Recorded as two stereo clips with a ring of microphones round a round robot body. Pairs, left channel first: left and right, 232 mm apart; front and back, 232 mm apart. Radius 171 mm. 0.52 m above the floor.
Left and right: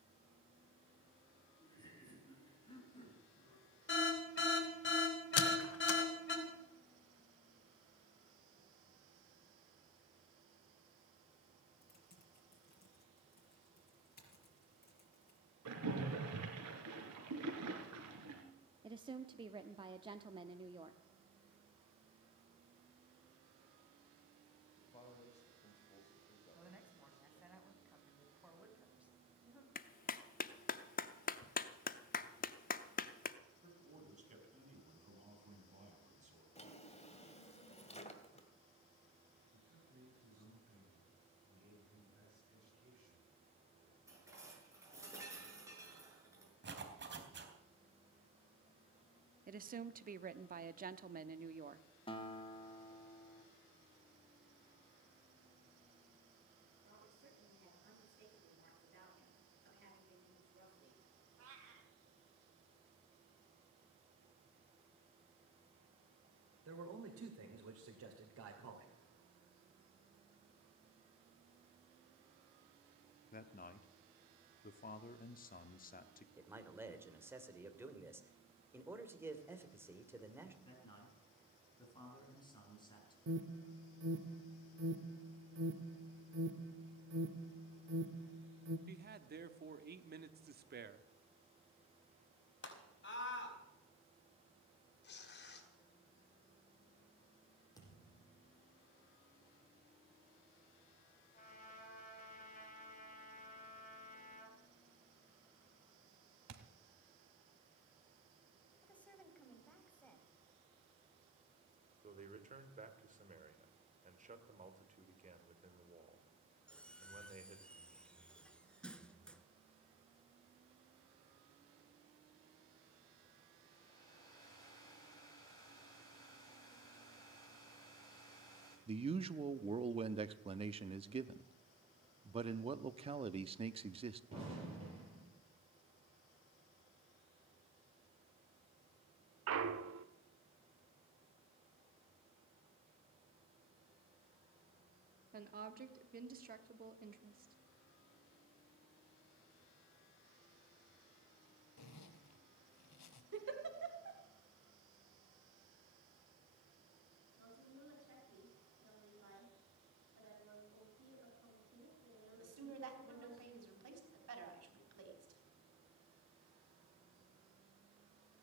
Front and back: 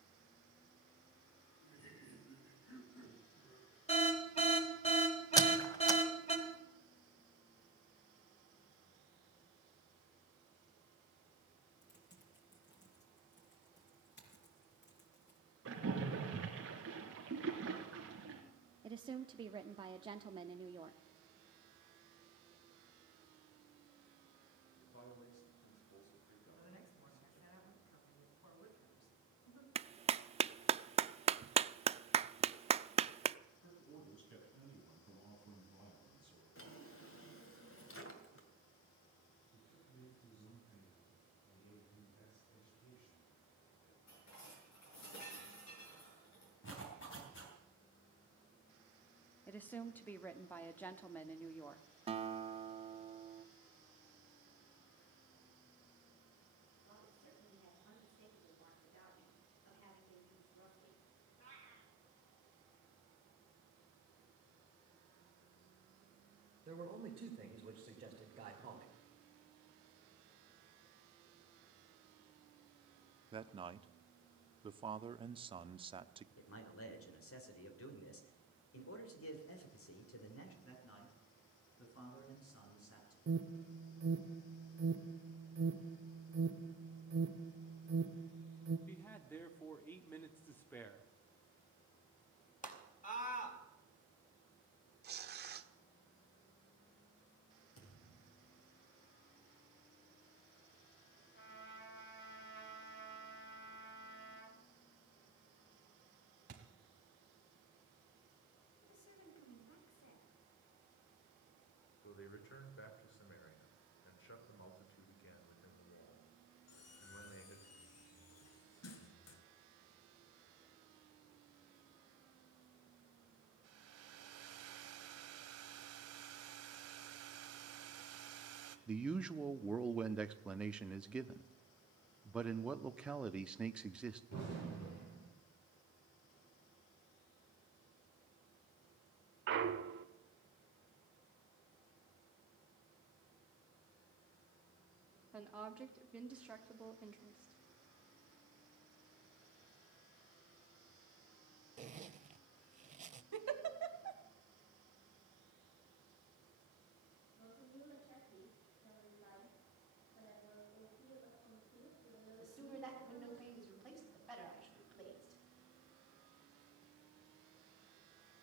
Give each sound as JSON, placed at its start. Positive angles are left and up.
{"t": 1.6, "sound": "laughter", "azimuth_deg": 10, "distance_m": 8.5}
{"t": 3.9, "sound": "an alarm", "azimuth_deg": 60, "distance_m": 4.0}
{"t": 5.4, "sound": "a squeak", "azimuth_deg": 75, "distance_m": 1.7}
{"t": 11.8, "sound": "typing on a keyboard", "azimuth_deg": 40, "distance_m": 6.0}
{"t": 15.7, "sound": "a splash", "azimuth_deg": -125, "distance_m": 2.0}
{"t": 18.8, "sound": "a woman speaking", "azimuth_deg": -135, "distance_m": 0.7}
{"t": 24.8, "sound": "a man speaking", "azimuth_deg": 30, "distance_m": 3.0}
{"t": 26.6, "sound": "a man speaking", "azimuth_deg": -5, "distance_m": 4.5}
{"t": 29.8, "sound": "a clap", "azimuth_deg": 125, "distance_m": 0.6}
{"t": 33.6, "sound": "a man speaking", "azimuth_deg": -30, "distance_m": 6.0}
{"t": 36.5, "sound": "a drawer", "azimuth_deg": 25, "distance_m": 2.0}
{"t": 39.5, "sound": "a man speaking", "azimuth_deg": -60, "distance_m": 6.5}
{"t": 44.1, "sound": "dishes clattering", "azimuth_deg": -10, "distance_m": 7.0}
{"t": 46.6, "sound": "a zipper", "azimuth_deg": -50, "distance_m": 3.5}
{"t": 49.5, "sound": "a woman speaking", "azimuth_deg": -75, "distance_m": 0.9}
{"t": 52.1, "sound": "a guitar", "azimuth_deg": 135, "distance_m": 1.2}
{"t": 56.8, "sound": "a woman speaking", "azimuth_deg": -45, "distance_m": 10.0}
{"t": 61.4, "sound": "a cat meowing", "azimuth_deg": -70, "distance_m": 1.9}
{"t": 66.7, "sound": "a man speaking", "azimuth_deg": -110, "distance_m": 2.5}
{"t": 73.3, "sound": "a man speaking", "azimuth_deg": 120, "distance_m": 0.8}
{"t": 76.4, "sound": "a man speaking", "azimuth_deg": -10, "distance_m": 2.5}
{"t": 80.6, "sound": "a man speaking", "azimuth_deg": 20, "distance_m": 5.5}
{"t": 83.3, "sound": "an alarm", "azimuth_deg": -130, "distance_m": 1.0}
{"t": 88.9, "sound": "a man speaking", "azimuth_deg": -80, "distance_m": 1.2}
{"t": 92.6, "sound": "a scream", "azimuth_deg": 55, "distance_m": 5.0}
{"t": 95.0, "sound": "tearing paper", "azimuth_deg": 135, "distance_m": 1.6}
{"t": 97.8, "sound": "a thud", "azimuth_deg": 15, "distance_m": 6.0}
{"t": 101.3, "sound": "a trumpet", "azimuth_deg": 35, "distance_m": 4.0}
{"t": 106.5, "sound": "a thud", "azimuth_deg": -110, "distance_m": 1.4}
{"t": 108.8, "sound": "a woman speaking", "azimuth_deg": 5, "distance_m": 4.0}
{"t": 112.0, "sound": "a man speaking", "azimuth_deg": -35, "distance_m": 2.5}
{"t": 116.7, "sound": "a squeak", "azimuth_deg": 5, "distance_m": 1.1}
{"t": 123.6, "sound": "a hair dryer", "azimuth_deg": 170, "distance_m": 1.8}
{"t": 128.9, "sound": "a man speaking", "azimuth_deg": -100, "distance_m": 0.7}
{"t": 134.3, "sound": "an explosion", "azimuth_deg": -25, "distance_m": 9.5}
{"t": 139.5, "sound": "a clunk", "azimuth_deg": -125, "distance_m": 0.7}
{"t": 145.3, "sound": "a woman speaking", "azimuth_deg": -95, "distance_m": 1.4}
{"t": 151.8, "sound": "a zipper", "azimuth_deg": 120, "distance_m": 0.9}
{"t": 153.3, "sound": "a giggle", "azimuth_deg": -145, "distance_m": 1.1}
{"t": 157.4, "sound": "a woman speaking", "azimuth_deg": -70, "distance_m": 5.0}
{"t": 162.4, "sound": "a woman speaking", "azimuth_deg": -90, "distance_m": 4.0}